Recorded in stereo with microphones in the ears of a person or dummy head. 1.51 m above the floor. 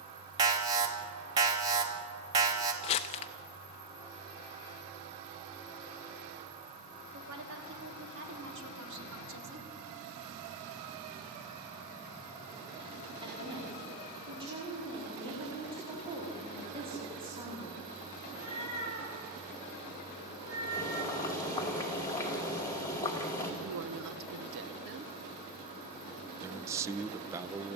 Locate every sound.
0.4 s an alarm: 20° right (ahead or behind), 2.5 m
2.8 s crumpling: 40° left (ahead or behind), 0.6 m
7.1 s a woman speaking: 75° right (ahead or behind), 3.5 m
13.2 s a woman speaking: 30° right (ahead or behind), 4 m
18.2 s a cat meowing: 80° right, 9 m
20.7 s boiling: 15° left (ahead or behind), 3 m
23.6 s a woman speaking: 55° right (ahead or behind), 0.8 m
26.4 s a man speaking: 15° right (ahead or behind), 0.6 m